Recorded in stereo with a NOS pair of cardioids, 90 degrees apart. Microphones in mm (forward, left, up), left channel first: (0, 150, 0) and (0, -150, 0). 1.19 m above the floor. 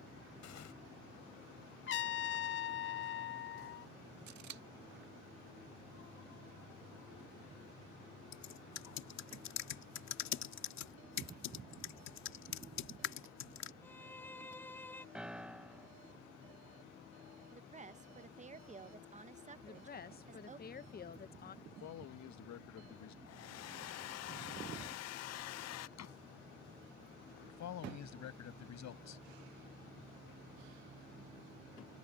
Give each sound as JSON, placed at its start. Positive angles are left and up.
{"t": 0.4, "sound": "tearing paper", "azimuth_deg": 65}
{"t": 1.9, "sound": "a trumpet", "azimuth_deg": 40}
{"t": 4.3, "sound": "scissors", "azimuth_deg": -65}
{"t": 8.3, "sound": "typing on a keyboard", "azimuth_deg": 65}
{"t": 13.8, "sound": "a violin", "azimuth_deg": 5}
{"t": 15.2, "sound": "a piano", "azimuth_deg": -5}
{"t": 17.5, "sound": "a woman speaking", "azimuth_deg": -25}
{"t": 19.6, "sound": "a woman speaking", "azimuth_deg": 30}
{"t": 21.7, "sound": "a man speaking", "azimuth_deg": 70}
{"t": 23.3, "sound": "a hair dryer", "azimuth_deg": 60}
{"t": 26.0, "sound": "a door slam", "azimuth_deg": 65}
{"t": 27.5, "sound": "a man speaking", "azimuth_deg": 65}